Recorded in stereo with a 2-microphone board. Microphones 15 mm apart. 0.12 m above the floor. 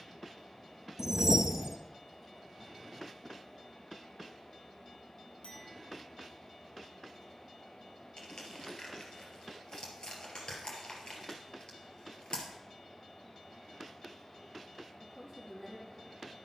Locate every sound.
1.0 s a whoosh: 30° right (ahead or behind), 0.6 m
5.4 s a clink: 75° left (ahead or behind), 2.5 m
8.2 s crushing: 55° left (ahead or behind), 2 m
15.0 s a woman speaking: 30° left (ahead or behind), 2 m